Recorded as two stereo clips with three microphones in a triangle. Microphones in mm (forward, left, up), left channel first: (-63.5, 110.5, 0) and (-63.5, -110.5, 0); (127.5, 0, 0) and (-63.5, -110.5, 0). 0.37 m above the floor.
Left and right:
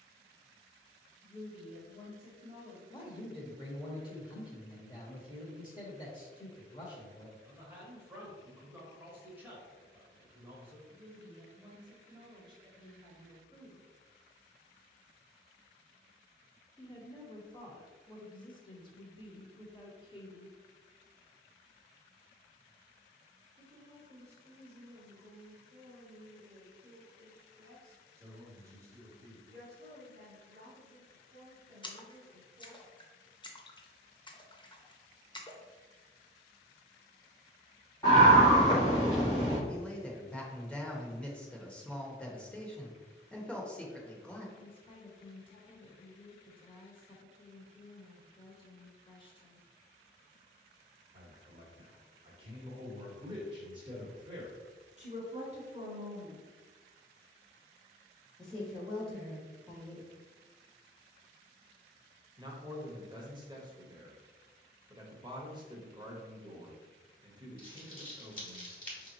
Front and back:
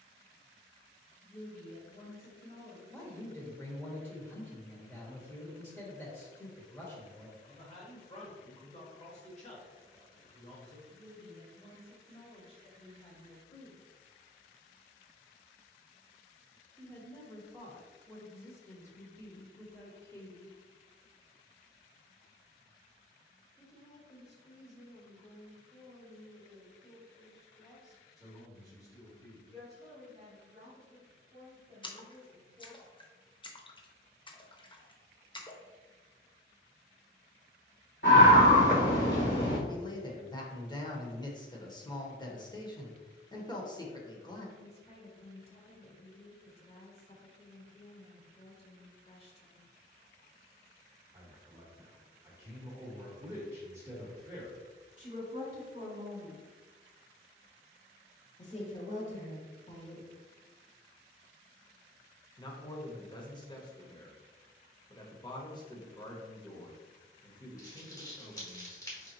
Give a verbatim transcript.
Why you didn't bring one or two hunting men down with you instead of that stupid Russian boy? But I hadn't. Frankie could not cross the channel. He answered. Rudy at once acknowledged that he had no food. He had never thought what existence would be without Katie. Would you happen to squeeze me and go for me and two fish wraps? So long as you still feed. Your auxiliary had ground beef, pork, and burgers with pork. He lay there, battened down in the midst of a small devastation, and felt secretly glad. In spite of being tired, relieved, the dry, suffocating feeling in his throat only flushed him. I recollect now. I came over a bridge instead of a ferry. She reflected for a moment. I say farewell to her, Father. Not more than a dozen steps from there, but at the bottom stood the guard room door, and through the chink of its opening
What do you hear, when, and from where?
1.2 s a woman speaking: 50° left, 1.4 m
2.9 s a man speaking: 90° left, 1.0 m
7.4 s a man speaking: 15° right, 1.3 m
10.9 s a woman speaking: 30° right, 1.4 m
16.8 s a woman speaking: 85° left, 0.9 m
23.6 s a woman speaking: 25° right, 1.5 m
28.2 s a man speaking: 25° right, 1.5 m
29.5 s a woman speaking: 100° right, 1.7 m
31.8 s a splash: 60° left, 0.6 m
38.0 s a scream: 20° left, 1.7 m
39.7 s a man speaking: 15° left, 0.8 m
44.6 s a woman speaking: 50° left, 1.0 m
51.1 s a man speaking: 90° right, 1.2 m
55.0 s a woman speaking: 125° right, 1.5 m
58.4 s a woman speaking: 5° left, 1.7 m
62.4 s a man speaking: 30° right, 1.1 m
67.6 s crumpling: 95° left, 1.7 m